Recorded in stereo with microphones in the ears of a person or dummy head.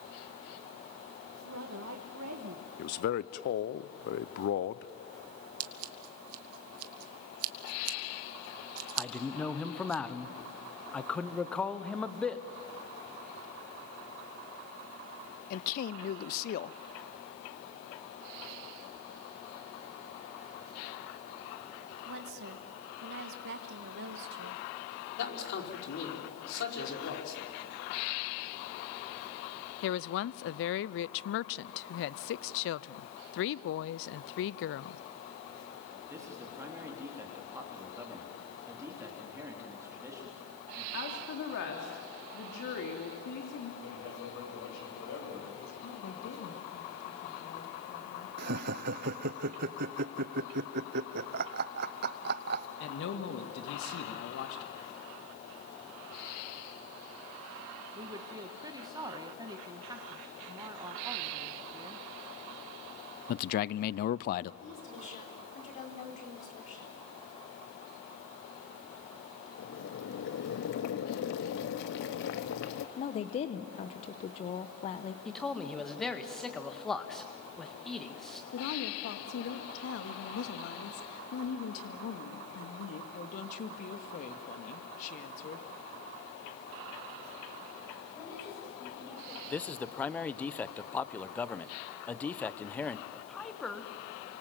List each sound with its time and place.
1.4 s a woman speaking: 85° right, 1.8 m
2.8 s a man speaking: 50° left (ahead or behind), 0.6 m
5.6 s scissors: 80° right, 1.5 m
9.0 s a man speaking: centre (ahead or behind), 1.0 m
15.5 s a woman speaking: 50° left (ahead or behind), 0.6 m
22.1 s a woman speaking: 65° right (ahead or behind), 1.6 m
25.2 s a man speaking: 70° left (ahead or behind), 5.5 m
29.8 s a woman speaking: 70° left (ahead or behind), 0.6 m
36.1 s a man speaking: 15° right (ahead or behind), 3.5 m
40.9 s a woman speaking: 60° left (ahead or behind), 3 m
43.8 s a man speaking: 70° left (ahead or behind), 8.5 m
45.8 s a woman speaking: 60° left (ahead or behind), 3 m
48.4 s laughter: 50° right (ahead or behind), 0.8 m
52.8 s a man speaking: 70° left (ahead or behind), 1.9 m
58.0 s a woman speaking: 20° right (ahead or behind), 1.2 m
63.3 s a man speaking: 50° left (ahead or behind), 0.5 m
64.6 s a woman speaking: 35° left (ahead or behind), 4 m
69.6 s boiling: 60° left (ahead or behind), 0.9 m
73.0 s a woman speaking: 35° left (ahead or behind), 0.9 m
75.2 s a man speaking: centre (ahead or behind), 1.9 m
78.5 s a woman speaking: 65° left (ahead or behind), 2 m
83.1 s a woman speaking: 45° left (ahead or behind), 2 m
88.2 s a woman speaking: 20° left (ahead or behind), 7 m
89.5 s a man speaking: 10° left (ahead or behind), 0.7 m
93.1 s a woman speaking: centre (ahead or behind), 1.4 m